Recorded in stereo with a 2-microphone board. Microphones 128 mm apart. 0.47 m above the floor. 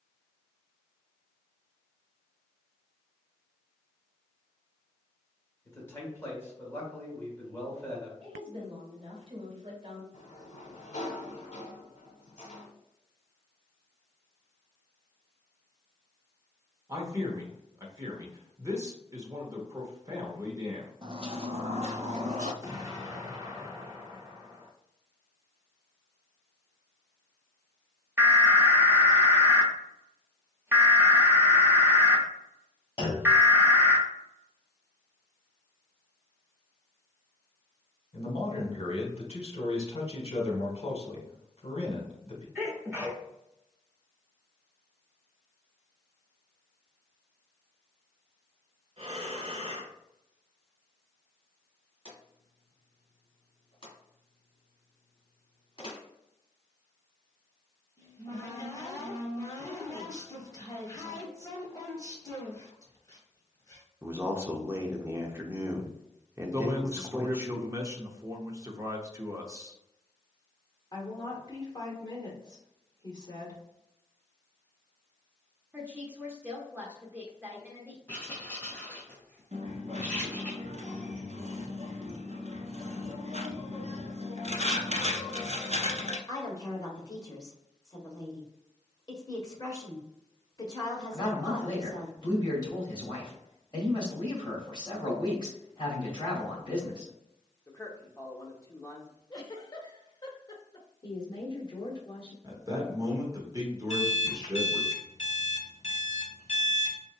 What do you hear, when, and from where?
5.7 s a man speaking: 20° left (ahead or behind), 2 m
8.2 s a woman speaking: 45° right (ahead or behind), 1.8 m
10.1 s a sliding door: 75° left (ahead or behind), 1.0 m
16.9 s a man speaking: 25° right (ahead or behind), 1.2 m
21.0 s footsteps: 40° right (ahead or behind), 0.8 m; by 22.5 s 65° right (ahead or behind), 1.5 m
22.6 s an explosion: 25° right (ahead or behind), 1.0 m
28.2 s an alarm: 15° right (ahead or behind), 0.8 m
33.0 s a clunk: 40° left (ahead or behind), 2 m
38.1 s a man speaking: 50° left (ahead or behind), 1.6 m
42.5 s a sneeze: 20° right (ahead or behind), 1.2 m
49.0 s breathing: 50° right (ahead or behind), 0.8 m
52.0 s a drawer: 45° left (ahead or behind), 1.7 m
58.0 s a cupboard door: 30° left (ahead or behind), 1.3 m
64.0 s a man speaking: 20° right (ahead or behind), 0.7 m
66.5 s a man speaking: 25° right (ahead or behind), 0.7 m
70.9 s a woman speaking: 30° left (ahead or behind), 1.4 m
75.7 s a woman speaking: 15° right (ahead or behind), 0.9 m
78.1 s writing: 20° left (ahead or behind), 1.9 m
79.5 s a dropped coin: 65° right (ahead or behind), 1.0 m
86.3 s a woman speaking: 30° left (ahead or behind), 1.4 m
91.1 s a man speaking: 35° left (ahead or behind), 2 m
97.7 s a man speaking: 20° left (ahead or behind), 0.9 m
99.3 s a giggle: 35° left (ahead or behind), 0.8 m
101.0 s a woman speaking: 35° left (ahead or behind), 1.1 m
102.4 s a man speaking: 30° right (ahead or behind), 1.3 m
103.9 s an alarm clock: 60° left (ahead or behind), 1.1 m